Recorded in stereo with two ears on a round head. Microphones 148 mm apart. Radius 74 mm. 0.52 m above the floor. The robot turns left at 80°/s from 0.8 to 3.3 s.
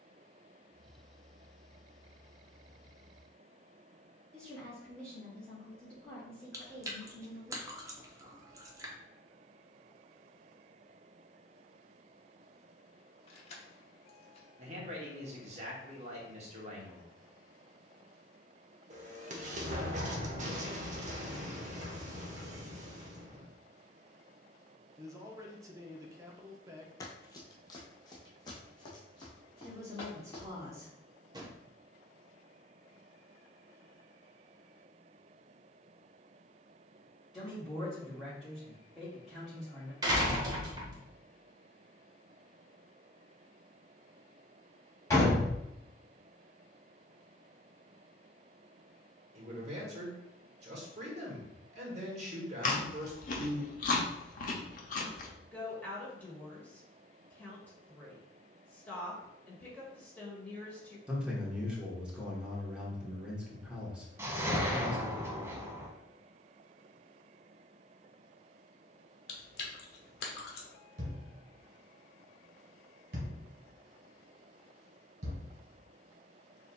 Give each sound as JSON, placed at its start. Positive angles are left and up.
{"t": 4.3, "sound": "a woman speaking", "side_deg": 5, "distance_m": 1.2}
{"t": 6.5, "sound": "chewing", "side_deg": -20, "distance_m": 0.8}
{"t": 13.3, "sound": "keys jangling", "side_deg": 40, "distance_m": 0.9}
{"t": 14.6, "sound": "a man speaking", "side_deg": -40, "distance_m": 1.0}
{"t": 18.9, "sound": "an explosion", "side_deg": -45, "distance_m": 0.9}
{"t": 25.0, "sound": "a man speaking", "side_deg": -20, "distance_m": 0.6}
{"t": 27.0, "sound": "running footsteps", "side_deg": 20, "distance_m": 0.8}
{"t": 29.6, "sound": "a woman speaking", "side_deg": -20, "distance_m": 1.3}
{"t": 31.3, "sound": "a drawer", "side_deg": -25, "distance_m": 0.8}
{"t": 37.3, "sound": "a man speaking", "side_deg": 0, "distance_m": 1.4}
{"t": 40.0, "sound": "a door slam", "side_deg": -25, "distance_m": 1.0}
{"t": 45.1, "sound": "a door slam", "side_deg": 20, "distance_m": 2.5}
{"t": 49.4, "sound": "a man speaking", "side_deg": -45, "distance_m": 1.7}
{"t": 52.6, "sound": "chewing", "side_deg": 50, "distance_m": 0.9}
{"t": 55.5, "sound": "a woman speaking", "side_deg": 10, "distance_m": 1.9}
{"t": 61.1, "sound": "a man speaking", "side_deg": -5, "distance_m": 1.2}
{"t": 64.2, "sound": "a whoosh", "side_deg": -15, "distance_m": 0.7}
{"t": 69.3, "sound": "chewing", "side_deg": 65, "distance_m": 1.1}
{"t": 71.0, "sound": "a thud", "side_deg": -65, "distance_m": 1.5}